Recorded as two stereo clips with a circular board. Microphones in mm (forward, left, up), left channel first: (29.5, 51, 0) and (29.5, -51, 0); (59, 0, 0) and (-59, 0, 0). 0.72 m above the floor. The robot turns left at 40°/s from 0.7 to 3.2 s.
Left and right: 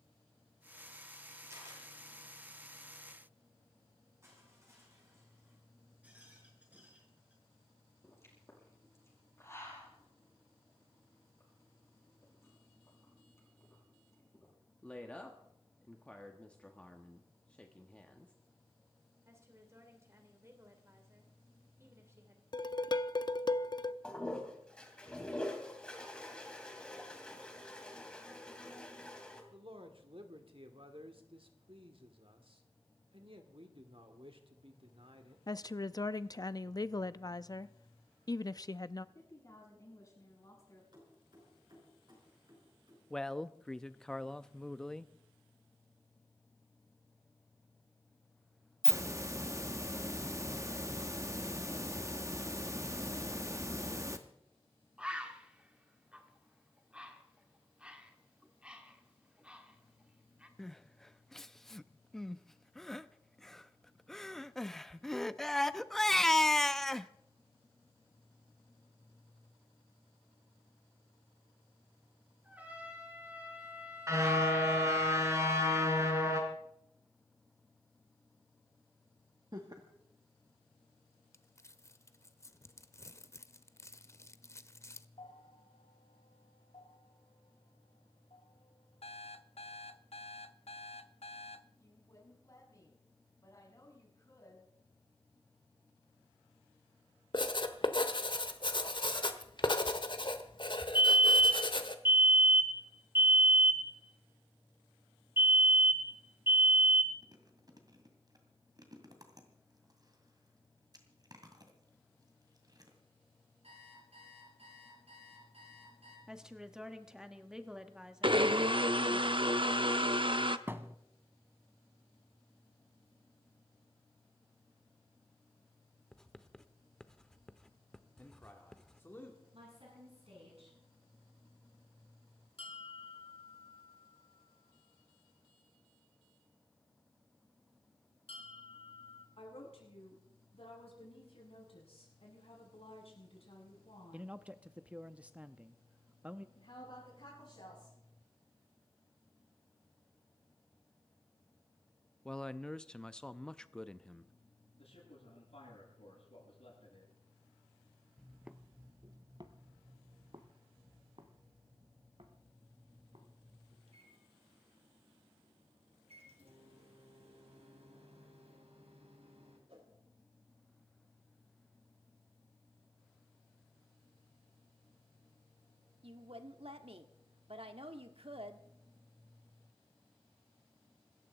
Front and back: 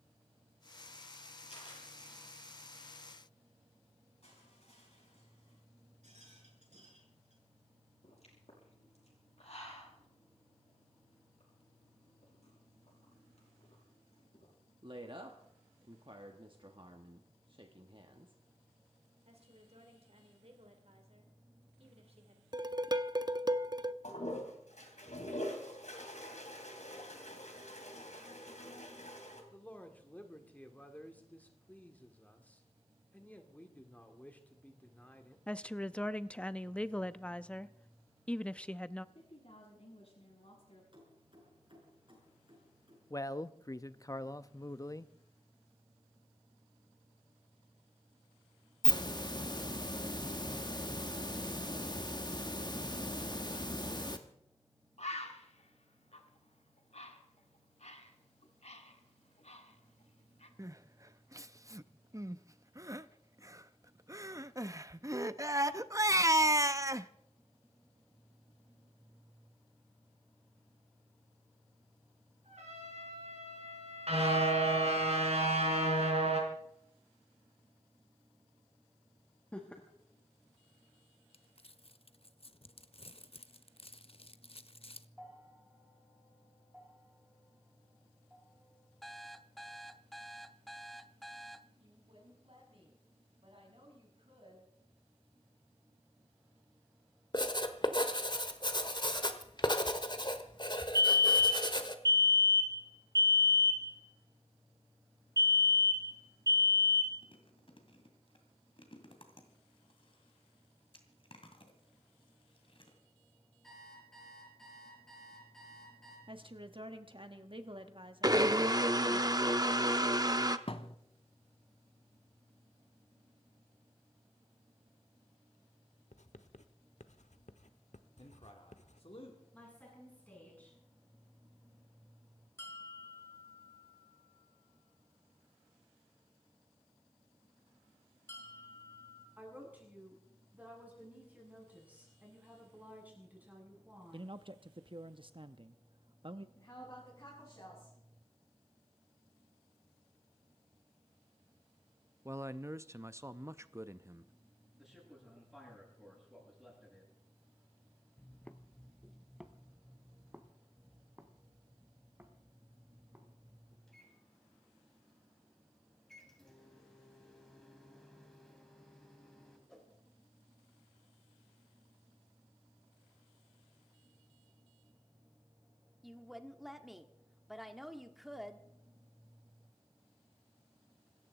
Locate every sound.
1.5 s a camera shutter: 30° right, 7 m; by 1.8 s 40° right, 7 m
4.2 s crushing: 30° right, 7.5 m
6.0 s a rattle: 165° right, 6 m
8.0 s a pop: 25° left, 6.5 m
14.8 s a woman speaking: 160° left, 1.4 m
19.2 s a woman speaking: 155° right, 2.5 m
22.5 s dishes clattering: 130° left, 0.5 m
24.0 s a toilet flushing: 10° left, 2.5 m
29.5 s a man speaking: 75° right, 2 m
35.5 s a woman speaking: 75° left, 0.5 m
39.1 s a woman speaking: 30° left, 6.5 m
40.9 s keys jangling: 135° right, 5.5 m
43.1 s a man speaking: 10° left, 0.6 m
48.8 s a hiss: 40° right, 1.2 m
55.0 s a bird: 10° right, 1.7 m
60.6 s crying: 170° left, 0.5 m
72.4 s a trumpet: 165° right, 5 m
74.1 s a car horn: 150° right, 3.5 m
79.5 s laughter: 75° right, 1.5 m
81.3 s crumpling: 30° left, 0.7 m
85.2 s a bell: 95° left, 3 m
89.0 s an alarm clock: 90° left, 0.6 m
91.8 s a woman speaking: 145° left, 5.5 m
97.3 s writing: 50° left, 1.2 m
101.0 s a fire alarm: 145° right, 2 m
107.2 s chewing: 40° right, 2.5 m
113.6 s an alarm clock: 85° right, 7 m
116.3 s a woman speaking: 170° right, 1.3 m
118.2 s a blender: 125° right, 0.6 m
120.7 s a thud: 25° right, 1.0 m
126.1 s writing: 5° left, 0.8 m
128.2 s a man speaking: 25° left, 2 m
129.5 s a woman speaking: 75° right, 8.5 m
132.6 s a bell: 70° left, 2.5 m
139.4 s a woman speaking: 105° left, 8 m
144.1 s a man speaking: 165° right, 0.6 m
146.6 s a woman speaking: 60° left, 5 m
152.2 s a man speaking: 160° left, 0.5 m
154.8 s a man speaking: 90° left, 9 m
158.2 s footsteps: 20° left, 0.7 m; by 163.8 s 110° right, 3.5 m
163.9 s a microwave: 85° right, 3 m
169.7 s a whoosh: 85° right, 4 m
176.0 s a woman speaking: 90° right, 1.3 m